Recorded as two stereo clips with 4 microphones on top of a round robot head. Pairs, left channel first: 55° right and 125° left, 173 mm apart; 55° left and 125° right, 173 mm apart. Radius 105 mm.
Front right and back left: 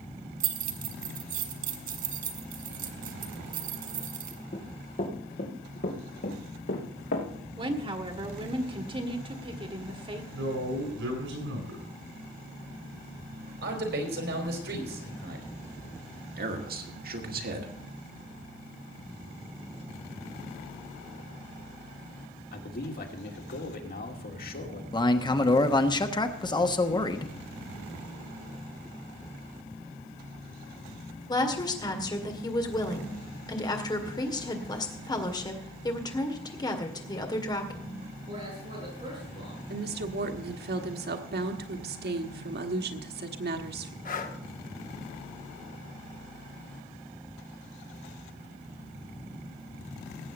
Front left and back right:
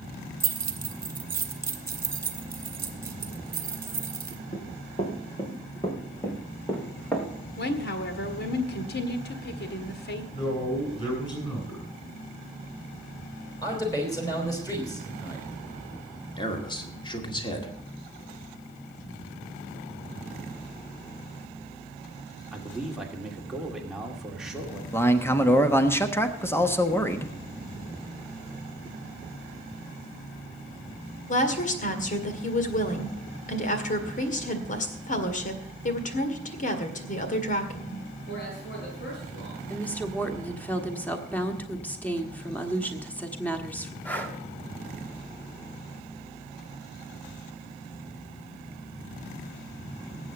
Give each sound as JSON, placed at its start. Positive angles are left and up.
{"t": 0.4, "sound": "keys jangling", "azimuth_deg": 160, "distance_m": 1.8}
{"t": 4.5, "sound": "running footsteps", "azimuth_deg": 0, "distance_m": 3.0}
{"t": 7.6, "sound": "a woman speaking", "azimuth_deg": 65, "distance_m": 1.7}
{"t": 10.3, "sound": "a man speaking", "azimuth_deg": 120, "distance_m": 8.0}
{"t": 13.6, "sound": "a man speaking", "azimuth_deg": 120, "distance_m": 4.0}
{"t": 16.4, "sound": "a man speaking", "azimuth_deg": 115, "distance_m": 2.0}
{"t": 22.5, "sound": "a man speaking", "azimuth_deg": -40, "distance_m": 2.5}
{"t": 24.9, "sound": "a man speaking", "azimuth_deg": -10, "distance_m": 1.2}
{"t": 31.3, "sound": "a woman speaking", "azimuth_deg": 10, "distance_m": 1.9}
{"t": 38.3, "sound": "a man speaking", "azimuth_deg": 80, "distance_m": 7.0}
{"t": 39.7, "sound": "a woman speaking", "azimuth_deg": 135, "distance_m": 1.5}
{"t": 44.0, "sound": "breathing", "azimuth_deg": -25, "distance_m": 1.4}